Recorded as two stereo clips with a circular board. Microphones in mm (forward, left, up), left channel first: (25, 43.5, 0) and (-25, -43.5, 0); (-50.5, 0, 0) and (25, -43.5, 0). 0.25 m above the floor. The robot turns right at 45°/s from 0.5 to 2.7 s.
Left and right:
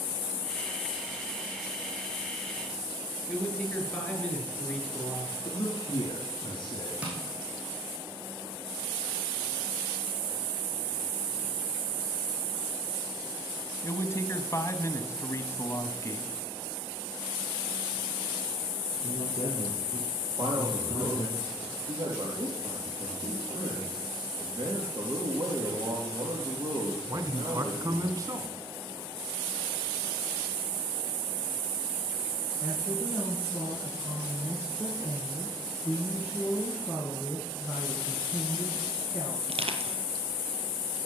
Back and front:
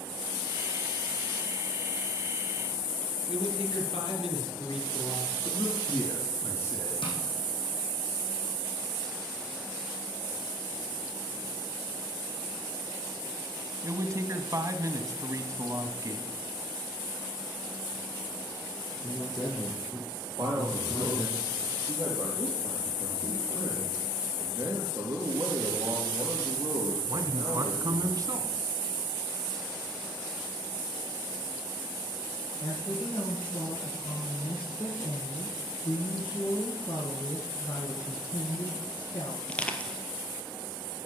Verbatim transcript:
It would take her five minutes to reach the wall. Look here, I said. It would take her five minutes to reach the lodge gate. You're not dead, man. Wow, you guys are advanced a little way along one of the roads. Why didn't Clark come himself? After the onslaught upon Mister Henry, we usually follow it by a continued scout.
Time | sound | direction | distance
3.3 | a man speaking | 135° left | 5 m
5.5 | a man speaking | 95° left | 2.5 m
7.0 | tapping | 160° left | 5 m
13.8 | a man speaking | 10° left | 1.4 m
19.0 | a man speaking | 85° left | 4 m
20.4 | a man speaking | 80° right | 5 m
27.1 | a man speaking | 70° right | 2 m
32.6 | a woman speaking | 140° left | 10 m
39.5 | crushing | 135° right | 1.7 m